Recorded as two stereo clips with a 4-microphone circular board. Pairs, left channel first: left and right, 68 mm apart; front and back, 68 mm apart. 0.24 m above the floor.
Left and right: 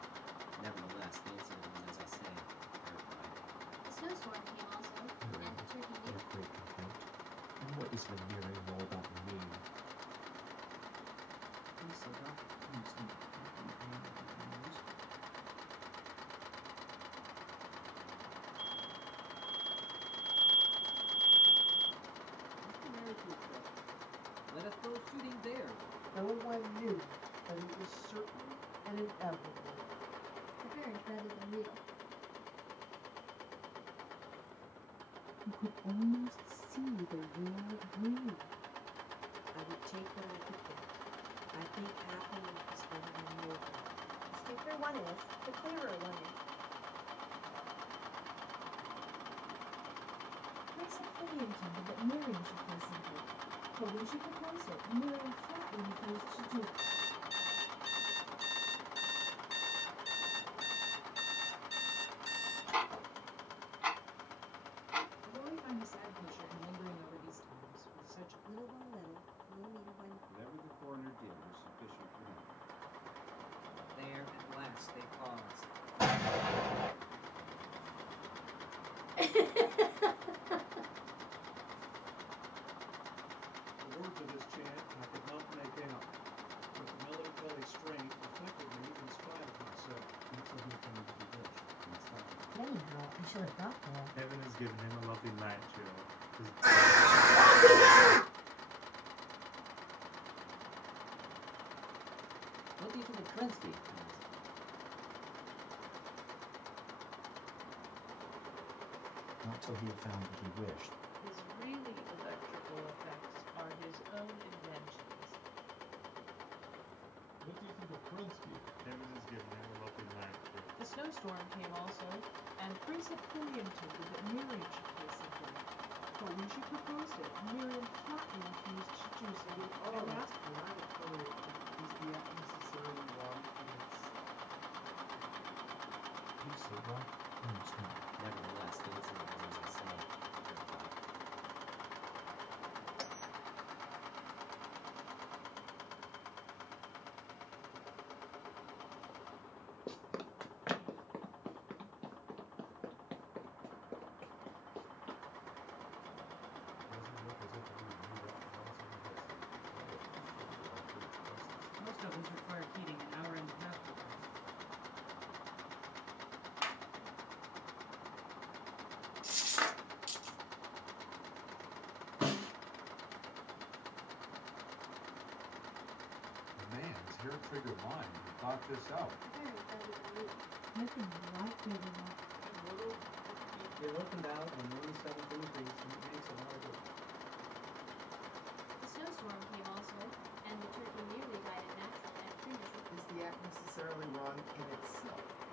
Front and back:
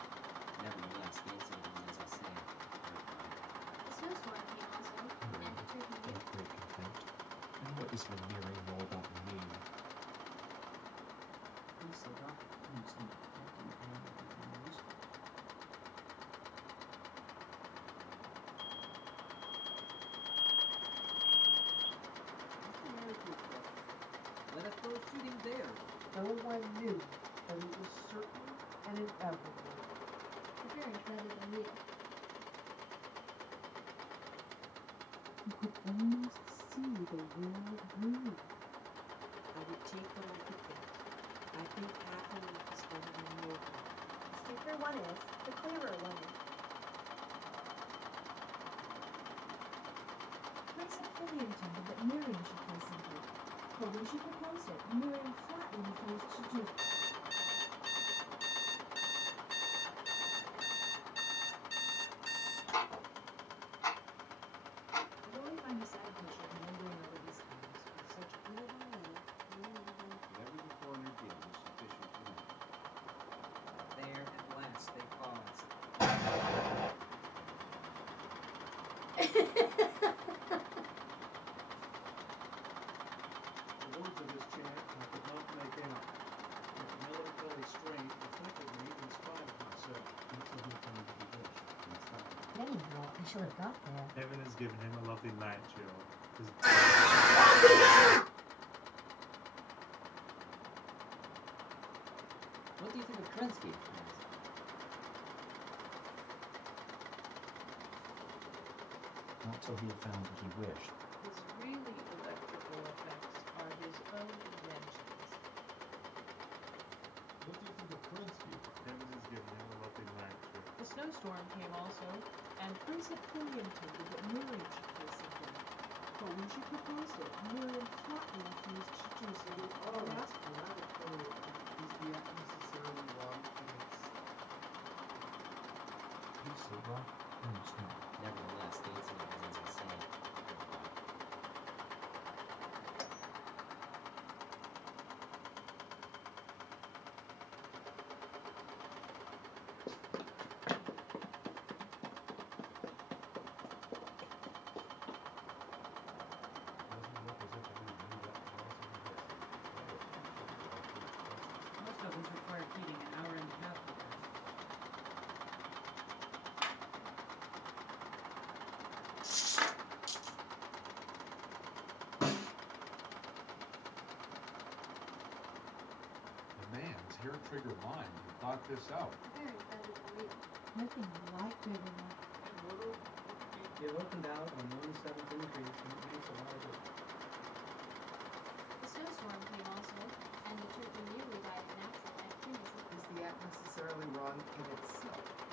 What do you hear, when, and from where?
0.6 s a man speaking: 70° right, 2 m
3.9 s a woman speaking: 55° right, 2.5 m
5.2 s a man speaking: 100° right, 1.1 m
11.8 s a man speaking: 40° right, 3.5 m
18.6 s an explosion: 30° right, 3 m
22.6 s a man speaking: 25° right, 2 m
26.1 s a woman speaking: straight behind, 1.2 m
30.6 s a woman speaking: 50° right, 4 m
35.5 s a woman speaking: 45° right, 4.5 m
39.5 s a woman speaking: 30° right, 3.5 m
44.3 s a woman speaking: 30° right, 1.2 m
50.8 s a woman speaking: 60° right, 2.5 m
56.8 s an alarm clock: 55° right, 2.5 m
62.7 s ticking: 20° right, 0.9 m
65.2 s a woman speaking: 60° right, 2.5 m
68.5 s a woman speaking: 35° right, 4.5 m
70.3 s a man speaking: 85° right, 1.8 m
74.0 s a man speaking: 25° right, 1.4 m
76.0 s an explosion: 50° right, 3.5 m
79.2 s a giggle: 40° right, 1.2 m
83.8 s a man speaking: 55° right, 3.5 m
90.3 s a man speaking: 70° right, 2 m
92.5 s a woman speaking: 75° left, 1.2 m
94.2 s a man speaking: 80° right, 2 m
96.6 s a scream: 95° right, 1.3 m
102.8 s a man speaking: 65° right, 1.5 m
109.4 s a man speaking: 145° right, 1.0 m
111.2 s a woman speaking: 35° right, 3 m
117.4 s a man speaking: 45° right, 3 m
118.8 s a man speaking: 170° right, 1.1 m
120.8 s a woman speaking: 145° left, 1.1 m
122.9 s a woman speaking: 30° right, 2.5 m
129.4 s a woman speaking: 45° right, 2.5 m
131.8 s a man speaking: 80° right, 1.7 m
136.4 s a man speaking: 130° right, 1.6 m
138.2 s a man speaking: 95° right, 1.6 m
143.0 s a bell: 5° left, 0.8 m
149.9 s running footsteps: 10° left, 0.6 m; by 155.2 s 30° right, 4 m
156.8 s a man speaking: 125° right, 1.4 m
161.8 s a man speaking: 40° right, 3.5 m
166.6 s a clap: 125° right, 1.0 m
169.2 s a dropped coin: 30° right, 1.8 m
172.2 s a snare drum: 30° right, 2.5 m
176.6 s a man speaking: 120° right, 1.2 m
179.2 s a woman speaking: 95° right, 1.6 m
180.7 s a woman speaking: 40° right, 3.5 m
182.4 s a man speaking: 60° right, 2.5 m
183.8 s a man speaking: 60° right, 2.5 m
188.8 s a woman speaking: 40° right, 2 m
192.9 s a man speaking: 135° right, 1.1 m